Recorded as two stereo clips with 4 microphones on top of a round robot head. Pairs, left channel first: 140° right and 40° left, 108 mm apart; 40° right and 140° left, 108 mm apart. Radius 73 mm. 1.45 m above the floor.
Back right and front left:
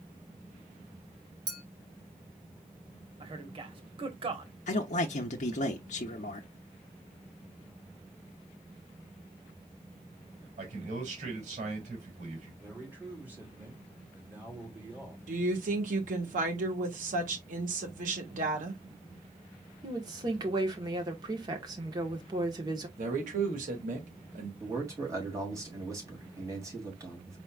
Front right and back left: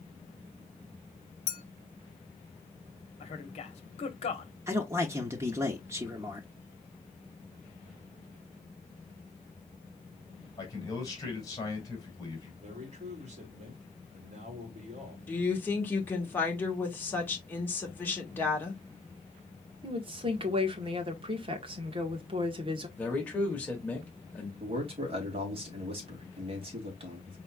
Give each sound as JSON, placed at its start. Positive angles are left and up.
{"t": 1.5, "sound": "a clink", "azimuth_deg": -20, "distance_m": 1.1}
{"t": 3.2, "sound": "a man speaking", "azimuth_deg": -5, "distance_m": 1.3}
{"t": 4.7, "sound": "a man speaking", "azimuth_deg": -150, "distance_m": 0.7}
{"t": 10.6, "sound": "a man speaking", "azimuth_deg": 20, "distance_m": 3.0}
{"t": 12.6, "sound": "a man speaking", "azimuth_deg": 115, "distance_m": 2.5}
{"t": 15.3, "sound": "a woman speaking", "azimuth_deg": 35, "distance_m": 1.7}
{"t": 19.8, "sound": "a woman speaking", "azimuth_deg": 95, "distance_m": 1.3}
{"t": 23.0, "sound": "a man speaking", "azimuth_deg": 40, "distance_m": 2.0}
{"t": 24.6, "sound": "a man speaking", "azimuth_deg": 100, "distance_m": 2.5}